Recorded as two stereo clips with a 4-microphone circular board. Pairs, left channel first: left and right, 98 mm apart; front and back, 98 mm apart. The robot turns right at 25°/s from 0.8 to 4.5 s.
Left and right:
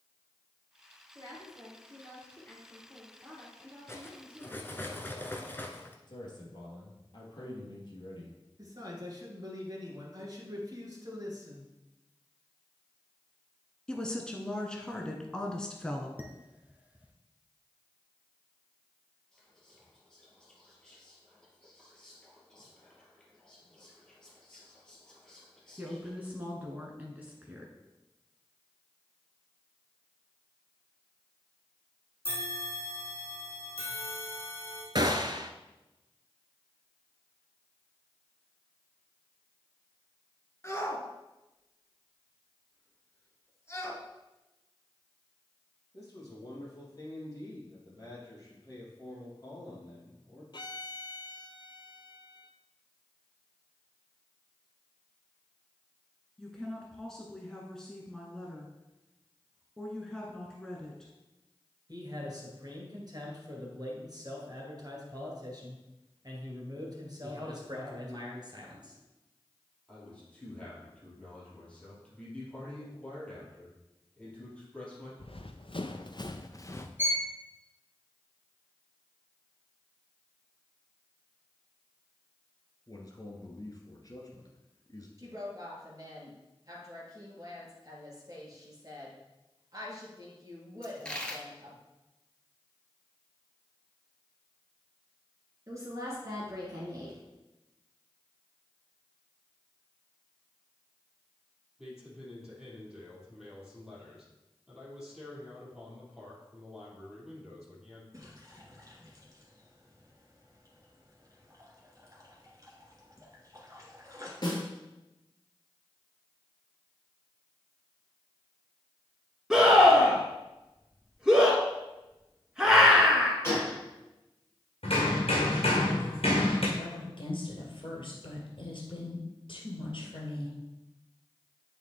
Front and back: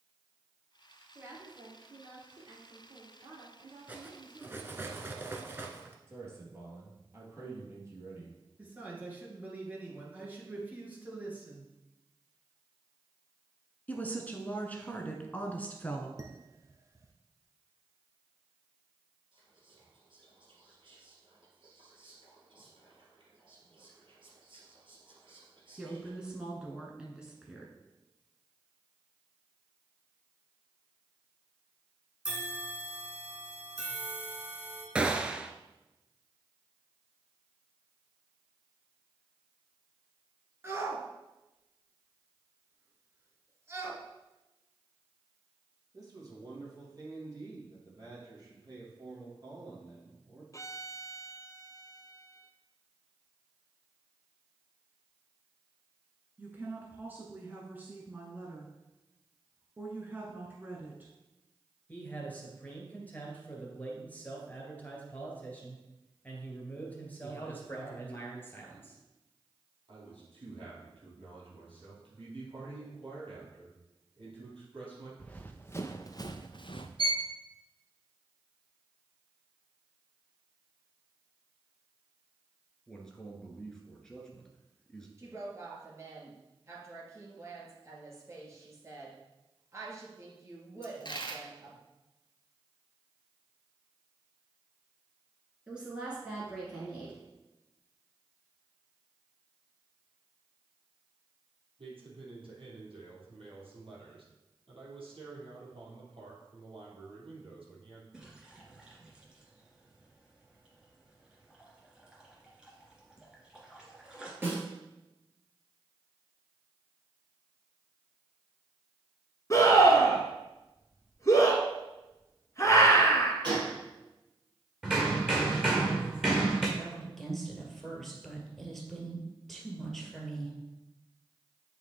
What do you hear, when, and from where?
1.1 s a woman speaking: 120° left, 3 m; by 4.9 s 155° right, 3 m
3.9 s cutlery clinking: 120° left, 0.9 m; by 6.0 s 135° left, 0.9 m
6.1 s a man speaking: 120° left, 2.5 m
8.6 s a man speaking: 115° right, 1.9 m
13.9 s a woman speaking: 25° left, 1.1 m
16.2 s dishes clattering: 155° right, 0.9 m
19.3 s whispering: 170° left, 3 m
25.8 s a woman speaking: 115° right, 1.4 m
32.2 s a bell: 105° left, 3.5 m
35.0 s a gunshot: 105° right, 0.6 m
40.6 s a shout: 135° left, 1.3 m
45.9 s a man speaking: 135° left, 3.5 m
50.5 s a violin: 55° left, 0.7 m
56.4 s a woman speaking: 160° left, 1.2 m
61.9 s a man speaking: 65° right, 2 m
67.2 s a man speaking: 60° right, 1.9 m
69.9 s a man speaking: 165° left, 4 m
75.2 s running footsteps: 80° left, 1.1 m; by 76.9 s 25° left, 0.9 m
77.0 s a violin: 160° right, 1.0 m
82.9 s a man speaking: 80° left, 1.7 m
85.2 s a woman speaking: 130° right, 2.5 m
90.8 s a dropped coin: 15° left, 1.1 m
95.7 s a woman speaking: 110° right, 1.8 m
101.8 s a man speaking: 175° right, 3 m
108.1 s a splash: 105° right, 2 m
114.4 s a snare drum: 115° left, 2.5 m
119.5 s a scream: 10° right, 1.9 m
123.4 s a gunshot: 150° left, 3.5 m
124.8 s hammering: 100° left, 2.5 m
126.8 s a woman speaking: 90° left, 2 m